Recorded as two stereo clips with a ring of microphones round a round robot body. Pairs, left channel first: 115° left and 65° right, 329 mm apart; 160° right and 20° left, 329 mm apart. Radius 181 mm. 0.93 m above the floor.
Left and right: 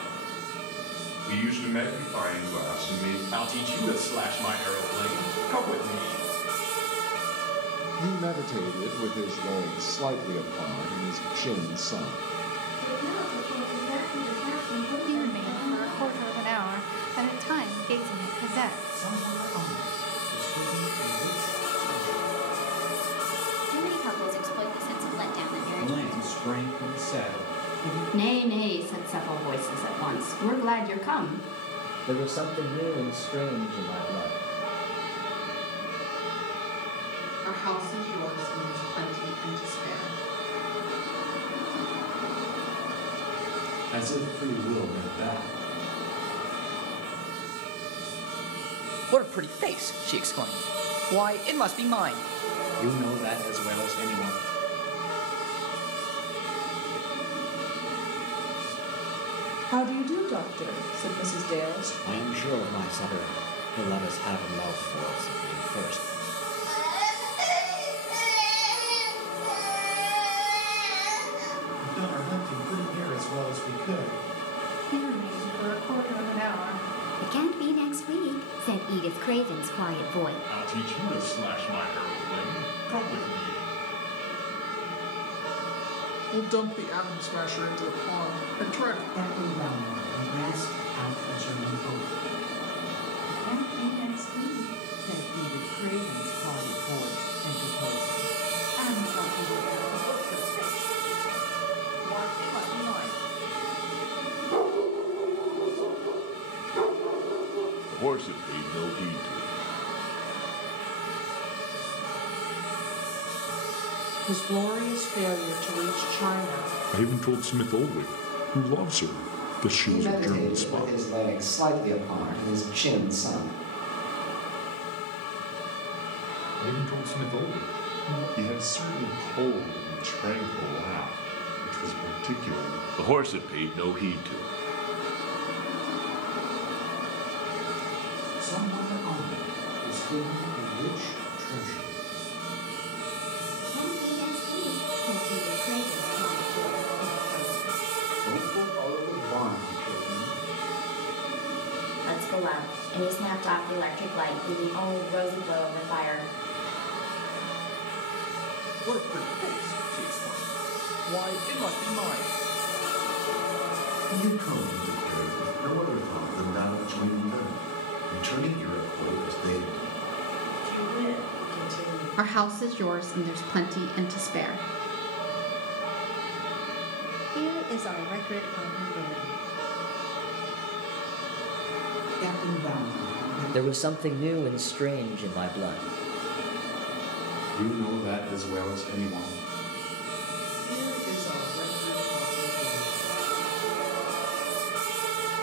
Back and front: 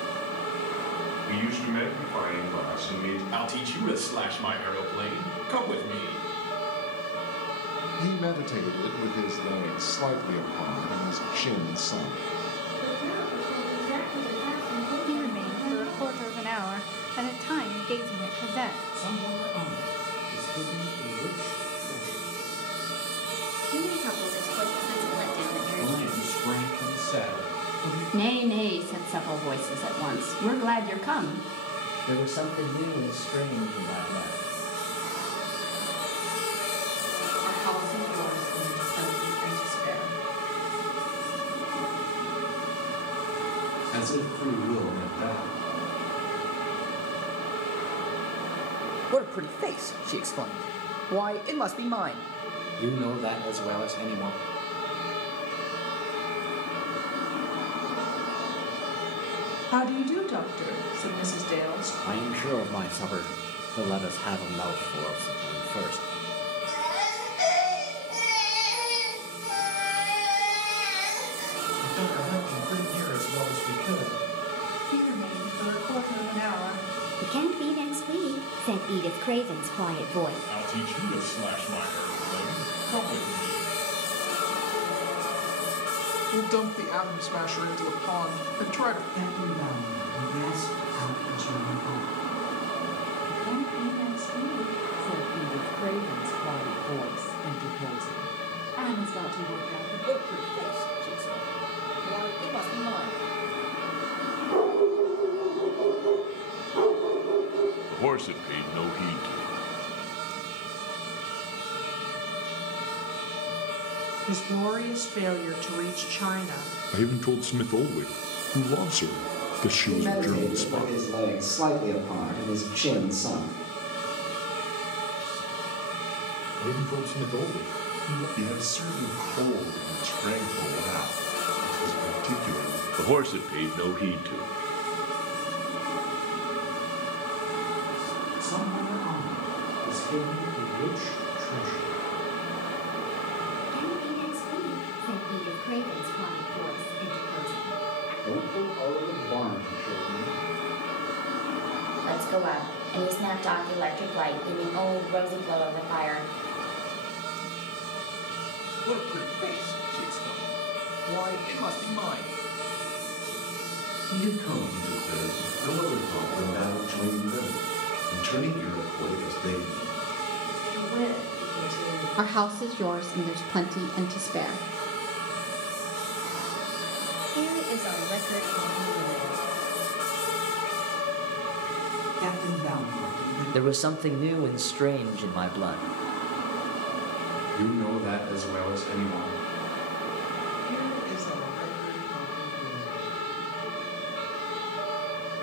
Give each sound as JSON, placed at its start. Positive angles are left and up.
{"t": 1.3, "sound": "a man speaking", "azimuth_deg": 20, "distance_m": 3.5}
{"t": 3.3, "sound": "a man speaking", "azimuth_deg": 10, "distance_m": 2.0}
{"t": 8.0, "sound": "a man speaking", "azimuth_deg": -145, "distance_m": 0.8}
{"t": 12.8, "sound": "a woman speaking", "azimuth_deg": 60, "distance_m": 2.0}
{"t": 15.1, "sound": "a woman speaking", "azimuth_deg": -65, "distance_m": 0.6}
{"t": 18.9, "sound": "a woman speaking", "azimuth_deg": -80, "distance_m": 1.3}
{"t": 23.7, "sound": "a woman speaking", "azimuth_deg": 80, "distance_m": 0.9}
{"t": 25.8, "sound": "a man speaking", "azimuth_deg": -175, "distance_m": 2.0}
{"t": 28.1, "sound": "a woman speaking", "azimuth_deg": 105, "distance_m": 1.3}
{"t": 32.1, "sound": "a man speaking", "azimuth_deg": -155, "distance_m": 1.0}
{"t": 37.4, "sound": "a woman speaking", "azimuth_deg": 50, "distance_m": 3.0}
{"t": 43.9, "sound": "a man speaking", "azimuth_deg": -115, "distance_m": 2.5}
{"t": 49.1, "sound": "a man speaking", "azimuth_deg": -60, "distance_m": 0.5}
{"t": 52.8, "sound": "a man speaking", "azimuth_deg": -35, "distance_m": 0.9}
{"t": 59.7, "sound": "a woman speaking", "azimuth_deg": -145, "distance_m": 1.8}
{"t": 62.0, "sound": "a man speaking", "azimuth_deg": 130, "distance_m": 0.7}
{"t": 66.7, "sound": "a baby crying", "azimuth_deg": -110, "distance_m": 2.5}
{"t": 71.8, "sound": "a man speaking", "azimuth_deg": 10, "distance_m": 3.5}
{"t": 74.9, "sound": "a woman speaking", "azimuth_deg": -150, "distance_m": 1.7}
{"t": 77.2, "sound": "a woman speaking", "azimuth_deg": 90, "distance_m": 0.7}
{"t": 80.5, "sound": "a man speaking", "azimuth_deg": 140, "distance_m": 1.3}
{"t": 86.3, "sound": "a woman speaking", "azimuth_deg": 170, "distance_m": 0.8}
{"t": 89.1, "sound": "a man speaking", "azimuth_deg": 15, "distance_m": 3.5}
{"t": 93.3, "sound": "a woman speaking", "azimuth_deg": 125, "distance_m": 0.9}
{"t": 100.1, "sound": "a man speaking", "azimuth_deg": -50, "distance_m": 1.4}
{"t": 104.5, "sound": "a dog barking", "azimuth_deg": -20, "distance_m": 2.0}
{"t": 107.9, "sound": "a man speaking", "azimuth_deg": -170, "distance_m": 0.6}
{"t": 114.3, "sound": "a woman speaking", "azimuth_deg": 0, "distance_m": 0.8}
{"t": 116.9, "sound": "a man speaking", "azimuth_deg": 155, "distance_m": 0.5}
{"t": 119.8, "sound": "a man speaking", "azimuth_deg": -60, "distance_m": 2.5}
{"t": 126.6, "sound": "a man speaking", "azimuth_deg": 135, "distance_m": 1.1}
{"t": 128.4, "sound": "a man speaking", "azimuth_deg": -5, "distance_m": 1.3}
{"t": 133.0, "sound": "a man speaking", "azimuth_deg": -30, "distance_m": 0.7}
{"t": 138.4, "sound": "a woman speaking", "azimuth_deg": 0, "distance_m": 2.0}
{"t": 143.6, "sound": "a woman speaking", "azimuth_deg": -120, "distance_m": 1.3}
{"t": 148.2, "sound": "a man speaking", "azimuth_deg": -95, "distance_m": 3.0}
{"t": 152.1, "sound": "a woman speaking", "azimuth_deg": 60, "distance_m": 1.9}
{"t": 158.9, "sound": "a man speaking", "azimuth_deg": -165, "distance_m": 1.0}
{"t": 164.1, "sound": "a man speaking", "azimuth_deg": -110, "distance_m": 4.0}
{"t": 170.5, "sound": "a woman speaking", "azimuth_deg": -15, "distance_m": 3.0}
{"t": 172.2, "sound": "a woman speaking", "azimuth_deg": -45, "distance_m": 0.6}
{"t": 177.3, "sound": "a woman speaking", "azimuth_deg": 25, "distance_m": 0.9}
{"t": 182.2, "sound": "a man speaking", "azimuth_deg": 40, "distance_m": 3.0}
{"t": 183.5, "sound": "a man speaking", "azimuth_deg": -5, "distance_m": 0.7}
{"t": 187.6, "sound": "a man speaking", "azimuth_deg": 35, "distance_m": 3.0}
{"t": 190.6, "sound": "a woman speaking", "azimuth_deg": -135, "distance_m": 3.0}